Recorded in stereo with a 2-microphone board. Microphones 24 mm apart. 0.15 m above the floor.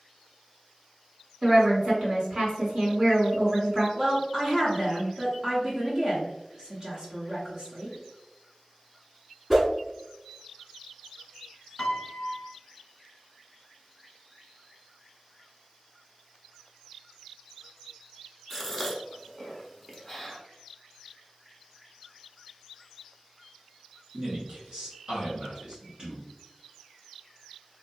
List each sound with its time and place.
1.4 s a woman speaking: 30° right (ahead or behind), 1.5 m
4.0 s a woman speaking: 20° right (ahead or behind), 1.2 m
9.5 s a whoosh: 10° right (ahead or behind), 0.7 m
11.8 s a piano: 35° left (ahead or behind), 0.7 m
18.5 s a gasp: 5° left (ahead or behind), 0.7 m
24.1 s a man speaking: 35° right (ahead or behind), 1.7 m